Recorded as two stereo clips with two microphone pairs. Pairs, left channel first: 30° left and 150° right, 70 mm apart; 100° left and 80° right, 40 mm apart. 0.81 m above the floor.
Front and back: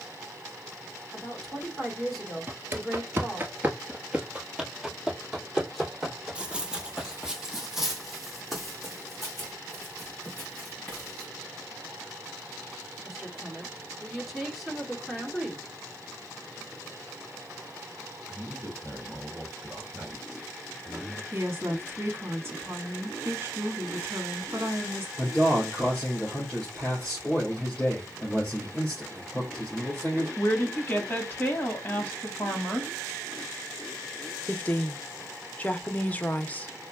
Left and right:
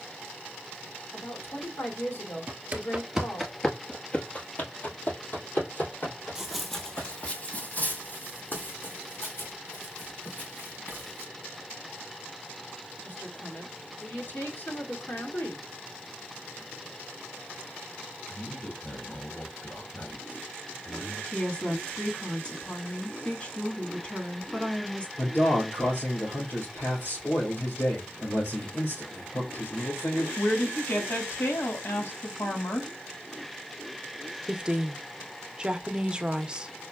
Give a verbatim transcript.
About twenty-five years ago, the great fall. Mister Clement, will you take some of the cranberry? He has left three cards upon me. Each will be returned, but I am his... A dog crossing the hunter's path spoiled his day, unless he instantly hooked his little finger. Where did you get that tail? Asked the farmer. Fifteen. Japanese rice.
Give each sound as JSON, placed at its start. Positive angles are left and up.
{"t": 1.1, "sound": "a woman speaking", "azimuth_deg": 115, "distance_m": 1.8}
{"t": 2.5, "sound": "footsteps", "azimuth_deg": -110, "distance_m": 1.1}
{"t": 6.3, "sound": "running footsteps", "azimuth_deg": -125, "distance_m": 0.8}
{"t": 13.1, "sound": "a woman speaking", "azimuth_deg": 125, "distance_m": 1.9}
{"t": 18.3, "sound": "a man speaking", "azimuth_deg": 130, "distance_m": 3.5}
{"t": 21.3, "sound": "a woman speaking", "azimuth_deg": 160, "distance_m": 1.7}
{"t": 25.2, "sound": "a man speaking", "azimuth_deg": 105, "distance_m": 3.5}
{"t": 30.4, "sound": "a woman speaking", "azimuth_deg": 95, "distance_m": 1.5}
{"t": 34.5, "sound": "a woman speaking", "azimuth_deg": -30, "distance_m": 0.6}